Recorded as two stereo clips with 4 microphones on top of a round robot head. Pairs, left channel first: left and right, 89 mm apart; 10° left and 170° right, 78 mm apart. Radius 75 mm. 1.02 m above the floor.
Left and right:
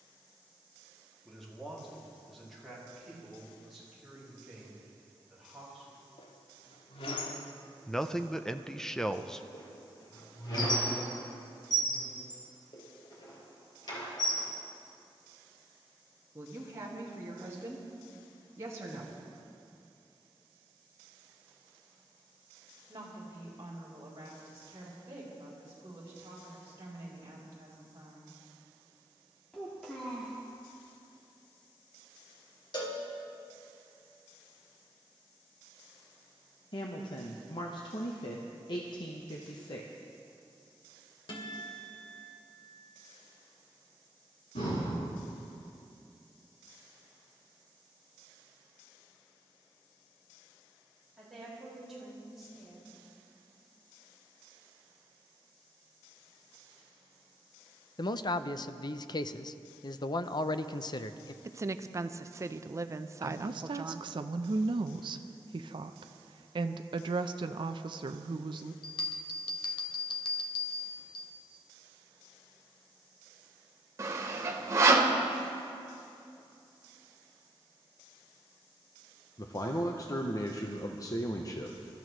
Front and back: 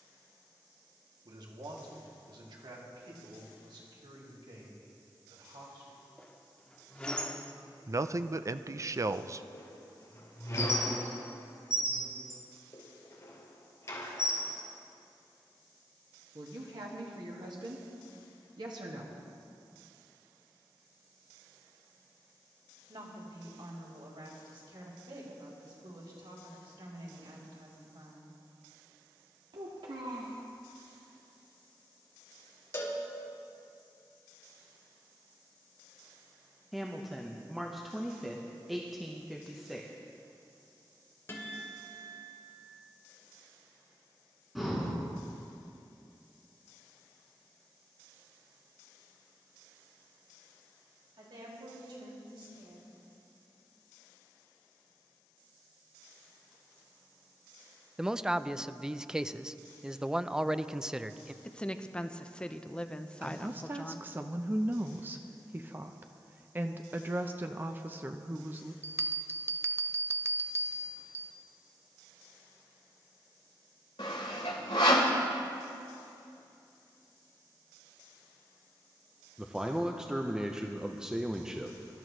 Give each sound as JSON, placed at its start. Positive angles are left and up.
{"t": 1.2, "sound": "a man speaking", "azimuth_deg": 180, "distance_m": 2.5}
{"t": 6.2, "sound": "a squeak", "azimuth_deg": 85, "distance_m": 0.8}
{"t": 7.9, "sound": "a man speaking", "azimuth_deg": 175, "distance_m": 0.5}
{"t": 9.5, "sound": "a squeak", "azimuth_deg": 55, "distance_m": 2.5}
{"t": 16.4, "sound": "a woman speaking", "azimuth_deg": -150, "distance_m": 1.7}
{"t": 22.9, "sound": "a woman speaking", "azimuth_deg": -145, "distance_m": 4.0}
{"t": 29.5, "sound": "a child speaking", "azimuth_deg": 175, "distance_m": 1.7}
{"t": 32.7, "sound": "a cowbell", "azimuth_deg": 60, "distance_m": 2.5}
{"t": 36.7, "sound": "a woman speaking", "azimuth_deg": 100, "distance_m": 1.1}
{"t": 41.3, "sound": "a guitar", "azimuth_deg": 65, "distance_m": 3.0}
{"t": 44.5, "sound": "breathing", "azimuth_deg": 100, "distance_m": 5.0}
{"t": 51.2, "sound": "a woman speaking", "azimuth_deg": -175, "distance_m": 5.0}
{"t": 58.0, "sound": "a man speaking", "azimuth_deg": 110, "distance_m": 0.5}
{"t": 61.4, "sound": "a woman speaking", "azimuth_deg": -65, "distance_m": 0.6}
{"t": 63.2, "sound": "a woman speaking", "azimuth_deg": -110, "distance_m": 0.6}
{"t": 68.8, "sound": "a bell", "azimuth_deg": 130, "distance_m": 0.9}
{"t": 74.0, "sound": "sawing", "azimuth_deg": -40, "distance_m": 1.1}
{"t": 79.4, "sound": "a man speaking", "azimuth_deg": 110, "distance_m": 0.8}